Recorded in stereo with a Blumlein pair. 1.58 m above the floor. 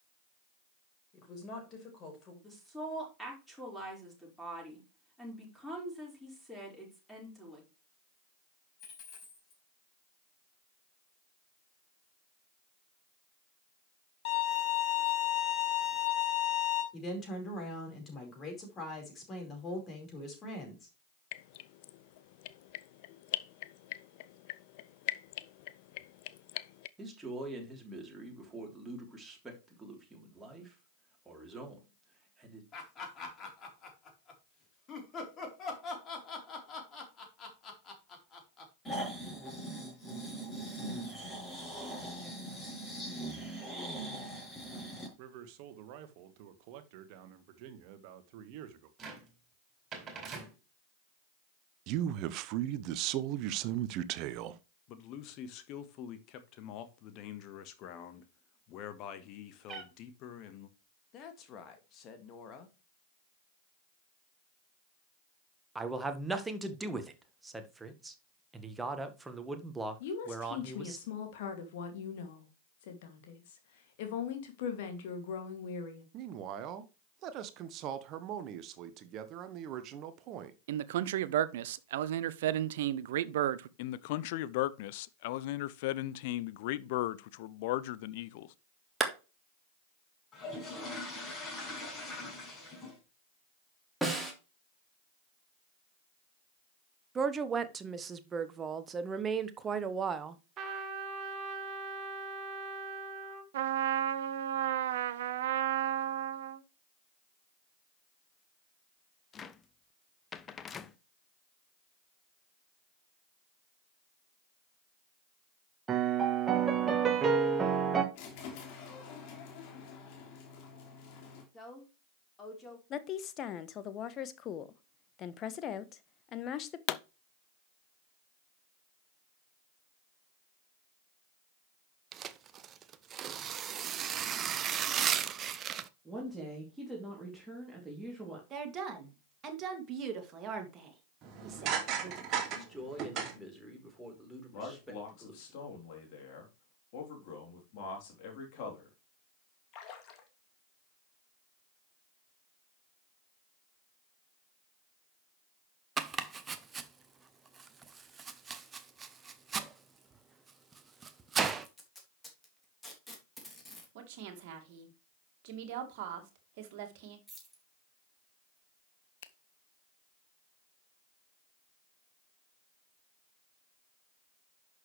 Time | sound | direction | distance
1.1 | a woman speaking | 30° left | 6 m
2.4 | a woman speaking | straight ahead | 5 m
8.8 | a dropped coin | 35° left | 5 m
14.2 | a violin | 45° left | 5 m
16.9 | a woman speaking | 25° left | 5 m
21.3 | dripping | 50° left | 0.5 m
27.0 | a man speaking | 10° right | 3.5 m
32.7 | laughter | 25° left | 4 m
38.9 | snoring | 15° left | 5 m
45.2 | a man speaking | 45° right | 1.6 m
49.0 | a cupboard door | 25° right | 4.5 m
51.9 | a man speaking | 40° right | 0.8 m
54.9 | a man speaking | 40° left | 1.4 m
59.7 | a cat meowing | 20° right | 4.5 m
61.1 | a woman speaking | 35° left | 2 m
65.8 | a man speaking | 10° right | 1.7 m
70.0 | a woman speaking | 50° left | 2.5 m
76.1 | a man speaking | 35° right | 1.1 m
80.7 | a man speaking | 55° right | 0.7 m
83.8 | a man speaking | 50° left | 0.6 m
89.0 | a clap | 15° right | 1.7 m
90.3 | a toilet flushing | 25° left | 5.5 m
94.0 | a snare drum | straight ahead | 3 m
97.2 | a woman speaking | 20° right | 1.2 m
100.6 | a trumpet | 30° right | 2 m
103.5 | a trumpet | 55° right | 0.6 m
109.3 | a cupboard door | 20° left | 0.7 m
115.9 | a piano | 20° right | 1.6 m
118.1 | a squeak | 45° left | 3 m
121.5 | a woman speaking | 15° left | 4 m
122.9 | a woman speaking | 30° left | 1.1 m
126.9 | a pop | 40° left | 0.6 m
132.1 | tearing paper | 25° right | 0.7 m
136.1 | a woman speaking | 5° right | 3 m
138.5 | a woman speaking | 25° right | 2.5 m
141.2 | dishes clattering | 35° right | 2.5 m
142.5 | a man speaking | straight ahead | 4 m
144.5 | a man speaking | 45° left | 3.5 m
149.7 | a splash | 35° left | 2.0 m
156.0 | chopping | 15° right | 1.0 m
161.6 | tape being pulled | 10° left | 3 m
163.9 | a woman speaking | 50° right | 2.5 m
167.3 | keys jangling | straight ahead | 3.5 m
169.2 | a finger snap | 55° left | 0.8 m